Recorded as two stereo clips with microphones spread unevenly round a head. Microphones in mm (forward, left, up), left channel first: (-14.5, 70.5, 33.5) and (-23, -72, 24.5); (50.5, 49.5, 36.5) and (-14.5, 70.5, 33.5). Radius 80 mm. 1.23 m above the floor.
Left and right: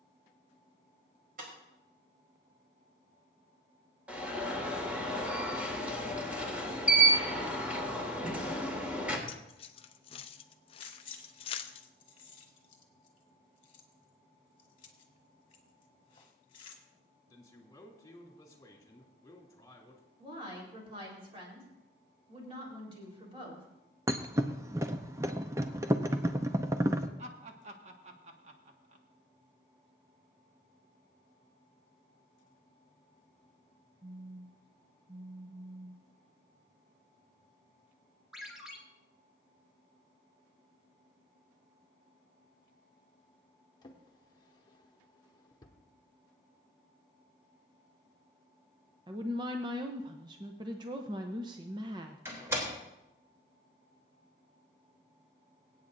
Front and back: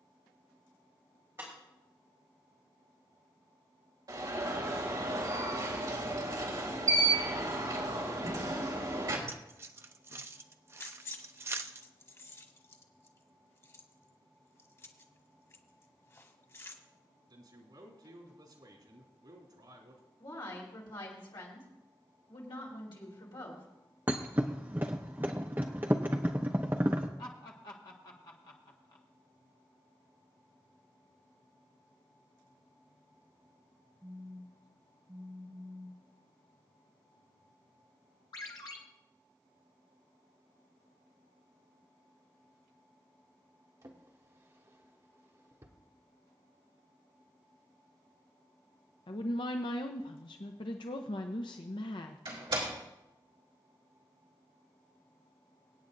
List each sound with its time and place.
1.4 s breaking glass: 120° right, 3.5 m
4.1 s an alarm: 170° right, 2.5 m
9.3 s keys jangling: 125° left, 0.5 m
10.8 s keys jangling: 30° left, 1.4 m
17.3 s a man speaking: 155° left, 3 m
20.2 s a woman speaking: 35° right, 4 m
24.1 s a thud: 150° right, 0.6 m
27.2 s laughter: 50° right, 1.7 m
34.0 s a phone buzzing: 145° right, 1.3 m
38.3 s a ringtone: 5° right, 1.1 m
43.8 s a drawer: 140° left, 1.1 m
49.1 s a woman speaking: 30° right, 0.6 m
52.2 s a door slam: 165° right, 3 m